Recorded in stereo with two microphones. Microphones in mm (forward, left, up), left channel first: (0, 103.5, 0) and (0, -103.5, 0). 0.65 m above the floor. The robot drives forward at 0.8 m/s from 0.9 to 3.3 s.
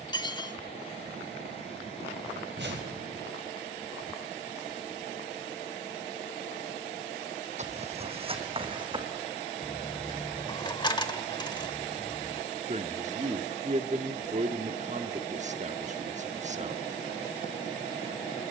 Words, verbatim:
Good review. He had been employed in the convict establishments in the South.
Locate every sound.
0.1 s dishes clattering: 20° left (ahead or behind), 1.0 m
2.6 s a whoosh: 60° right (ahead or behind), 3.5 m; by 2.9 s 65° right (ahead or behind), 3.5 m
7.6 s footsteps: 35° right (ahead or behind), 1.9 m; by 9.1 s 20° right (ahead or behind), 3 m
9.6 s a dropped coin: 20° left (ahead or behind), 1.3 m
12.7 s a man speaking: 35° right (ahead or behind), 1.2 m